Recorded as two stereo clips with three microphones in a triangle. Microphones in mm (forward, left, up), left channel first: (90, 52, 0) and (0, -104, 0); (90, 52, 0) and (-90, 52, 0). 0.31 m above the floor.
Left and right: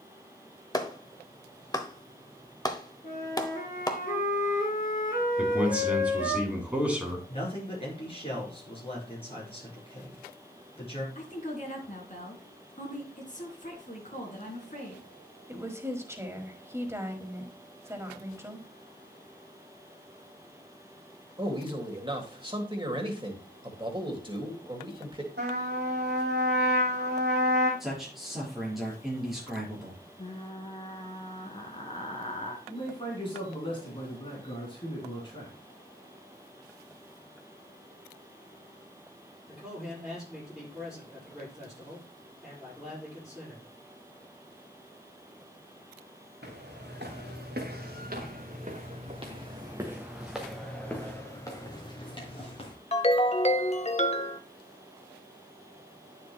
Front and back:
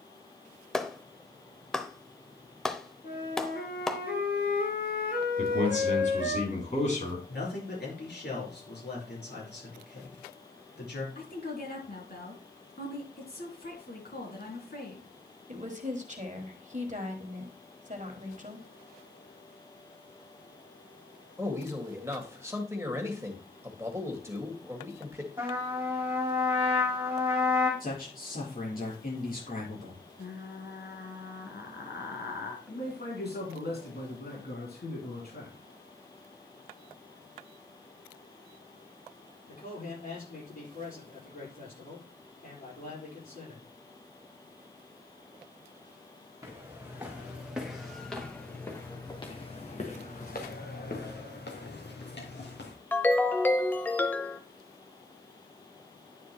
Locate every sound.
0.7 s a clap: 85° left, 0.8 m
3.0 s a flute: 25° left, 2.5 m
5.4 s a man speaking: 40° right, 3.5 m
7.3 s a man speaking: 5° left, 5 m
11.2 s a woman speaking: 20° left, 3 m
15.5 s a woman speaking: 170° left, 1.4 m
21.4 s a man speaking: 125° right, 1.7 m
25.4 s a trumpet: 105° right, 4 m
27.8 s a man speaking: 30° right, 5 m
30.2 s frying: 10° left, 1.7 m
32.7 s a man speaking: 5° left, 3.5 m
39.5 s a man speaking: 30° right, 7 m
46.4 s footsteps: 105° right, 4 m; by 52.8 s 5° left, 4 m
52.9 s a ringtone: 75° left, 0.6 m